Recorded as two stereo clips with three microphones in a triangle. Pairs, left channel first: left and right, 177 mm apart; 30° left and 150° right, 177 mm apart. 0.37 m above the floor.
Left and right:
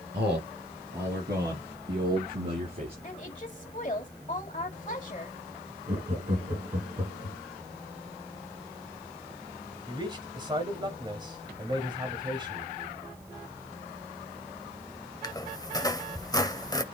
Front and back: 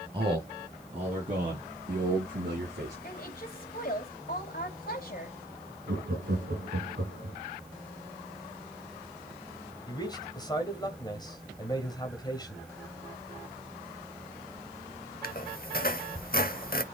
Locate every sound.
0.1 s a man speaking: 85° right, 3.5 m; by 2.9 s 125° right, 6 m
3.0 s a woman speaking: 45° left, 1.8 m
5.9 s laughter: 140° right, 2.5 m
9.9 s a man speaking: 30° right, 2.0 m
15.2 s a squeak: 30° left, 0.9 m